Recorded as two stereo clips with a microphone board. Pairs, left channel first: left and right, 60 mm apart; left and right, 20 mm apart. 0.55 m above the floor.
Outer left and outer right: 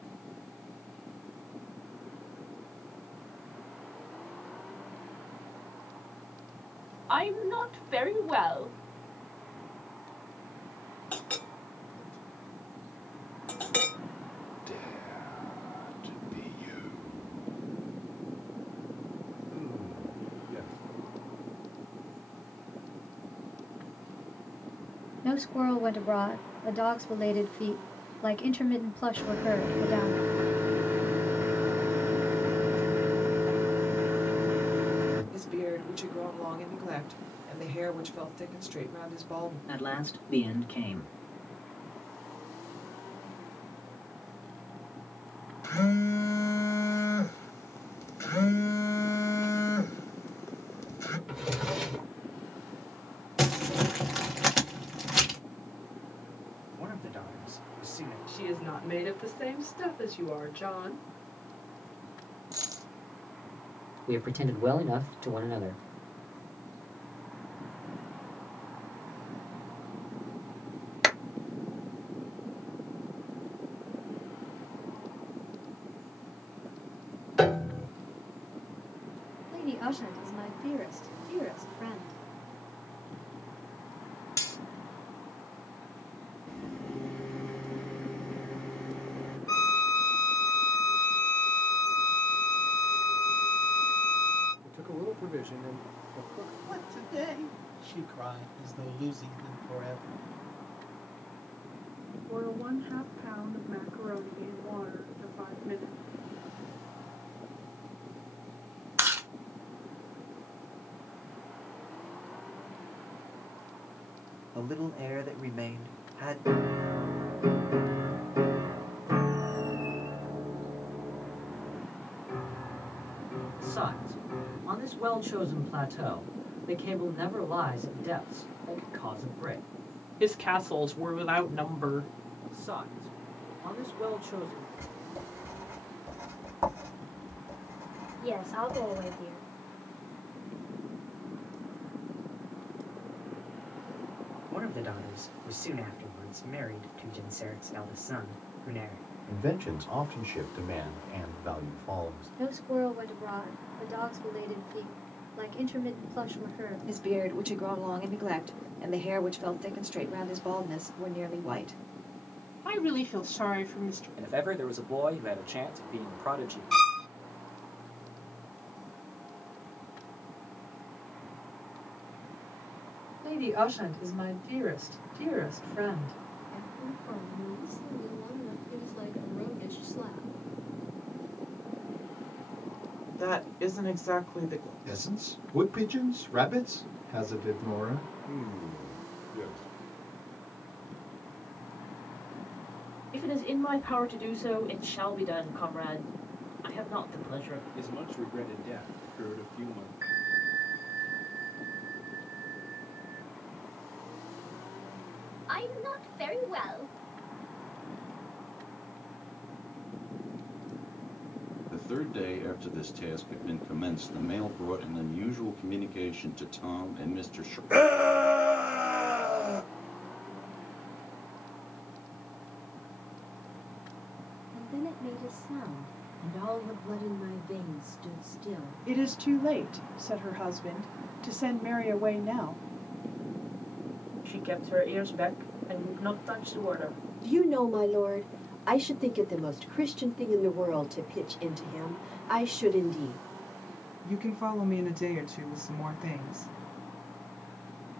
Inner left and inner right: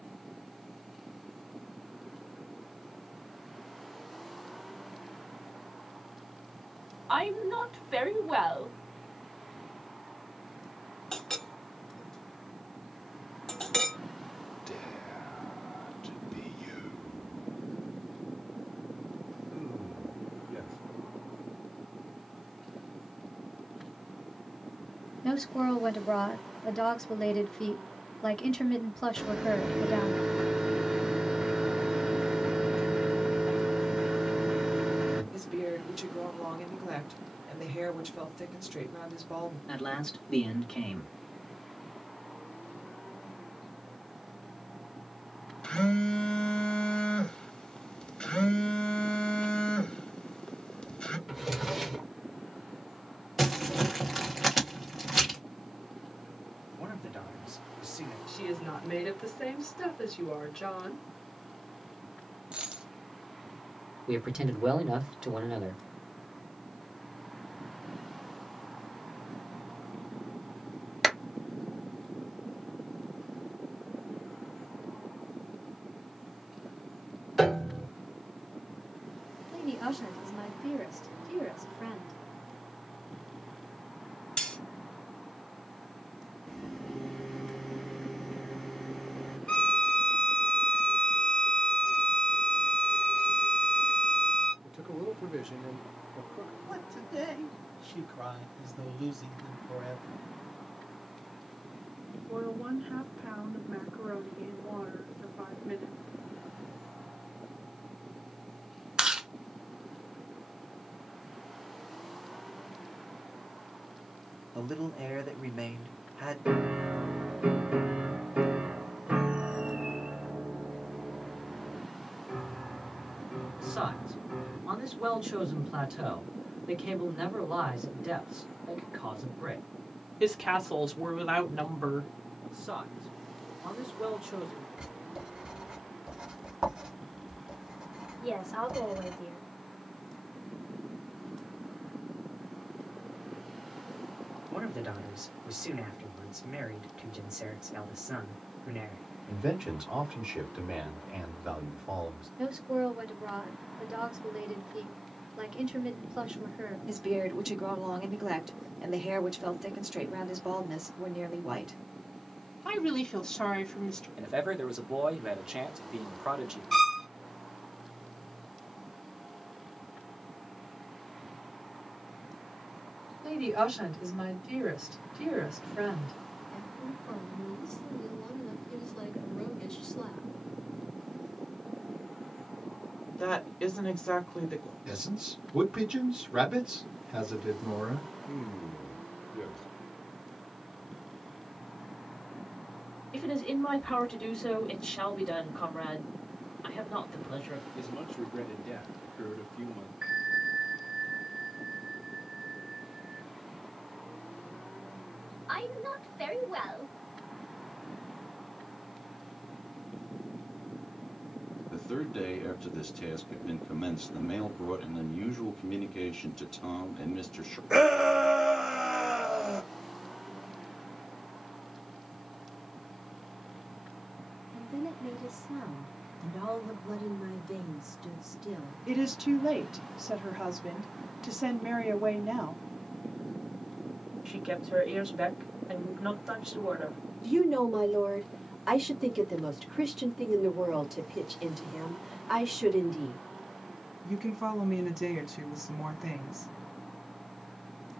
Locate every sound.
7.1 s a woman speaking: 15° right (ahead or behind), 0.9 m
11.1 s a clink: 25° left (ahead or behind), 0.9 m
14.7 s whispering: 30° left (ahead or behind), 0.7 m
19.5 s a man speaking: 25° right (ahead or behind), 1.7 m
25.2 s a woman speaking: 25° left (ahead or behind), 0.6 m
29.2 s a microwave: 35° right (ahead or behind), 0.7 m
35.3 s a woman speaking: 10° right (ahead or behind), 1.5 m
39.7 s a man speaking: 30° left (ahead or behind), 0.9 m
45.6 s a phone buzzing: 55° left (ahead or behind), 0.7 m
51.3 s a drawer: 15° right (ahead or behind), 1.1 m
53.4 s crumpling: 5° right (ahead or behind), 1.5 m
56.8 s a man speaking: 35° right (ahead or behind), 1.3 m
58.3 s a woman speaking: 20° left (ahead or behind), 1.7 m
62.5 s a dropped coin: 75° right (ahead or behind), 0.7 m
64.1 s a man speaking: 40° right (ahead or behind), 1.0 m
71.0 s a clap: centre (ahead or behind), 0.8 m
77.4 s a piano: centre (ahead or behind), 1.2 m
79.5 s a woman speaking: 5° right (ahead or behind), 1.1 m
84.4 s cutlery clinking: 60° left (ahead or behind), 1.1 m
86.5 s a microwave: 15° left (ahead or behind), 1.6 m
89.5 s a violin: 70° left (ahead or behind), 0.8 m
94.6 s a man speaking: 35° right (ahead or behind), 0.8 m
96.7 s a man speaking: 5° right (ahead or behind), 1.0 m
102.3 s a woman speaking: 45° right (ahead or behind), 1.6 m
109.0 s chewing: 45° right (ahead or behind), 0.6 m
114.5 s a man speaking: 35° right (ahead or behind), 0.9 m
116.5 s a piano: 70° right (ahead or behind), 0.8 m
122.3 s a piano: 10° left (ahead or behind), 1.6 m
123.6 s a man speaking: 45° right (ahead or behind), 2.0 m
130.2 s a woman speaking: 20° right (ahead or behind), 1.1 m
132.5 s a man speaking: 40° right (ahead or behind), 1.4 m
134.8 s writing: 45° right (ahead or behind), 1.5 m
138.2 s a woman speaking: 15° right (ahead or behind), 1.1 m
144.5 s a man speaking: 35° right (ahead or behind), 1.6 m
149.3 s a man speaking: 40° right (ahead or behind), 1.8 m
152.4 s a woman speaking: 45° right (ahead or behind), 1.0 m
156.9 s a woman speaking: 20° right (ahead or behind), 0.8 m
162.7 s a woman speaking: 35° left (ahead or behind), 0.7 m
164.2 s a man speaking: 40° right (ahead or behind), 0.9 m
166.7 s a violin: 5° left (ahead or behind), 0.7 m
173.2 s a woman speaking: 40° right (ahead or behind), 1.9 m
176.5 s a woman speaking: 35° left (ahead or behind), 1.6 m
183.1 s a woman speaking: 50° left (ahead or behind), 1.0 m
184.9 s a man speaking: 50° right (ahead or behind), 1.7 m
188.3 s a man speaking: 15° left (ahead or behind), 0.7 m
193.1 s a woman speaking: 30° left (ahead or behind), 1.6 m
197.7 s a man speaking: 15° left (ahead or behind), 1.1 m
200.0 s a bell: 45° right (ahead or behind), 1.8 m
205.5 s a woman speaking: centre (ahead or behind), 1.1 m
211.7 s a man speaking: 15° left (ahead or behind), 1.1 m
217.7 s a shout: 25° right (ahead or behind), 1.8 m
224.5 s a woman speaking: 20° right (ahead or behind), 0.8 m
228.9 s a woman speaking: 20° right (ahead or behind), 0.6 m
234.2 s a woman speaking: 35° right (ahead or behind), 1.6 m
237.2 s a woman speaking: 10° right (ahead or behind), 1.3 m
244.1 s a woman speaking: 15° right (ahead or behind), 1.3 m